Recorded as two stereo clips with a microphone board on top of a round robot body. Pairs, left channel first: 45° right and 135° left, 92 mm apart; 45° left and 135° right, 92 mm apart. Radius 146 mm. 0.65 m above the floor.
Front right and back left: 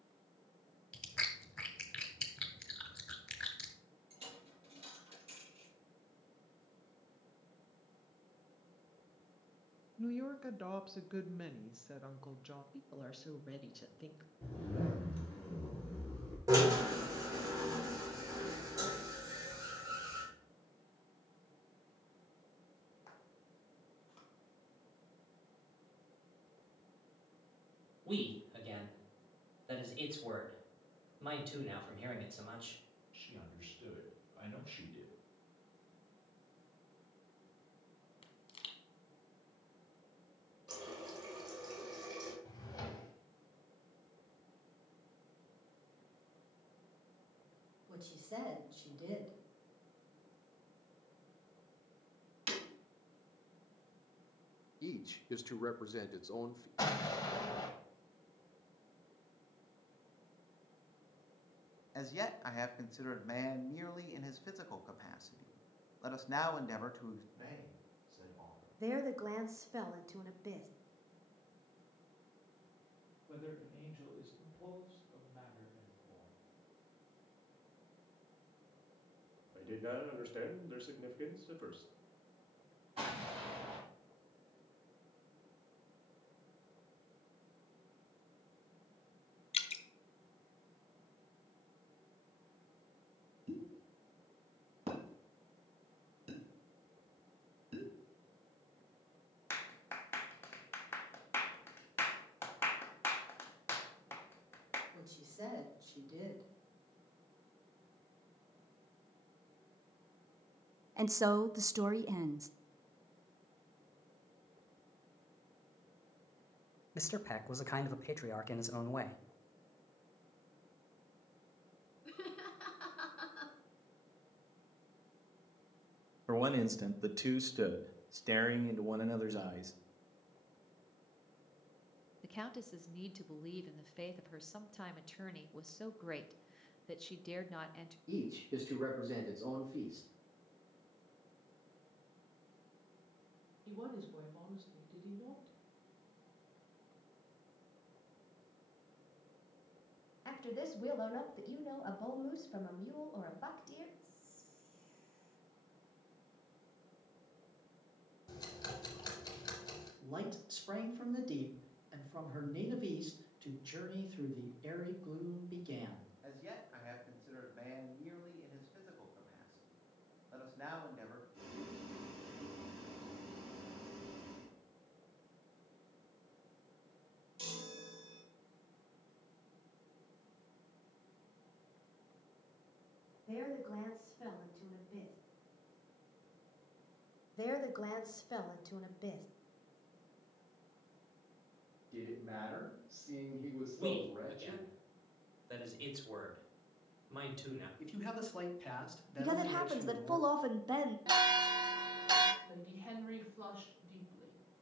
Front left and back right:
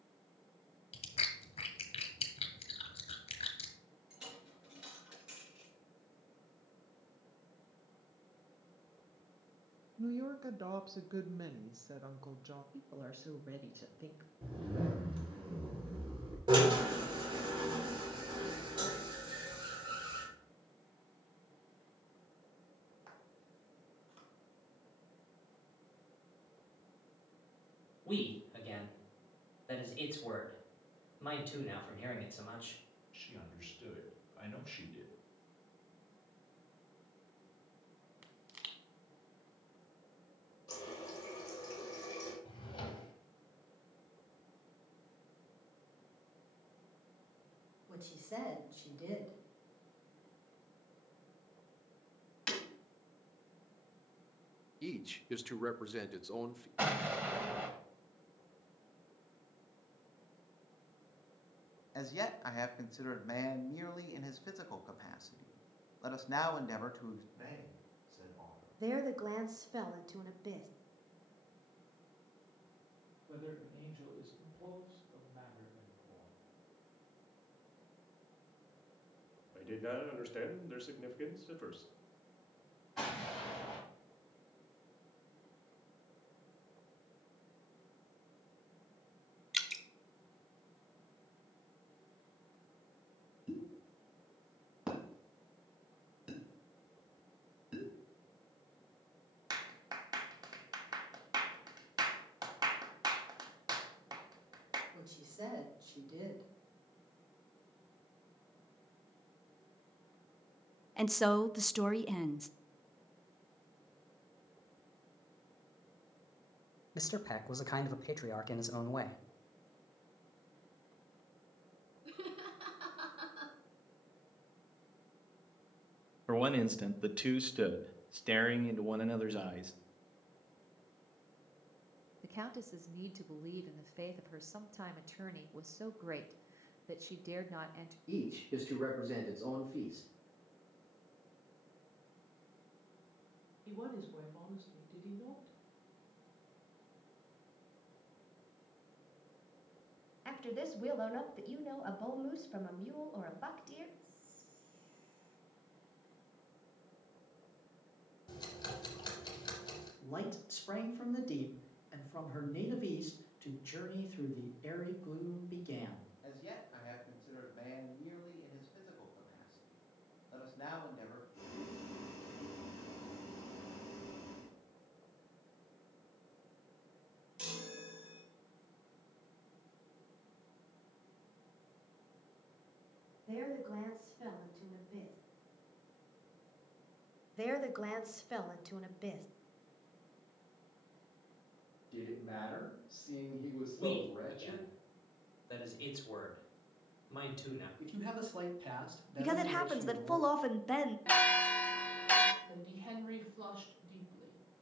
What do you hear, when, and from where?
0.9 s chewing: 40° left, 0.7 m
4.1 s a dropped coin: 140° left, 4.5 m
10.0 s a woman speaking: 145° right, 0.6 m
12.7 s a woman speaking: 130° right, 0.9 m
14.4 s a zipper: 120° right, 3.5 m
16.5 s a drill: 170° right, 3 m
23.1 s footsteps: 105° right, 1.4 m; by 24.3 s 130° right, 1.6 m
28.1 s a man speaking: 115° left, 3 m
33.1 s a man speaking: 130° left, 3 m
38.2 s a pop: 65° right, 1.2 m
40.7 s a running tap: 90° left, 2.5 m
42.5 s a drawer: 10° left, 0.6 m
47.9 s a woman speaking: 160° left, 2.5 m
52.5 s breaking glass: 125° left, 1.6 m
54.8 s a man speaking: 45° right, 0.6 m
56.8 s an explosion: 75° right, 1.4 m
62.0 s a man speaking: straight ahead, 0.8 m
67.3 s a man speaking: 170° left, 3 m
68.8 s a woman speaking: 175° right, 0.9 m
73.3 s a man speaking: 150° right, 2.5 m
79.5 s a man speaking: 135° left, 2 m
83.0 s an explosion: 130° left, 4 m
89.5 s dripping: 45° right, 0.5 m
93.5 s a pop: 145° left, 1.8 m
99.5 s a clap: 105° right, 1.3 m
104.9 s a woman speaking: 175° right, 3 m
111.0 s a woman speaking: 130° left, 0.5 m
117.0 s a man speaking: 10° left, 0.7 m
122.0 s laughter: 120° right, 1.7 m
126.3 s a man speaking: 155° left, 0.8 m
132.2 s a woman speaking: 125° right, 0.6 m
138.1 s a man speaking: 175° left, 1.5 m
143.7 s a woman speaking: 160° left, 4 m
150.2 s a woman speaking: 50° right, 1.2 m
154.0 s whispering: 125° right, 1.6 m
158.3 s ticking: 5° left, 0.6 m
160.0 s a man speaking: 105° left, 2.0 m
166.2 s a man speaking: 70° left, 1.4 m
171.3 s boiling: 105° left, 3 m
177.4 s a chime: 145° left, 1.9 m
183.3 s a woman speaking: 120° right, 2.5 m
187.4 s a woman speaking: 55° right, 1.0 m
191.9 s a woman speaking: 80° left, 4 m
193.8 s a man speaking: 90° left, 2 m
197.8 s a man speaking: 125° right, 1.9 m
199.2 s a woman speaking: 130° left, 1.0 m
201.1 s a bell: 115° left, 0.8 m
202.4 s a woman speaking: 160° right, 2.5 m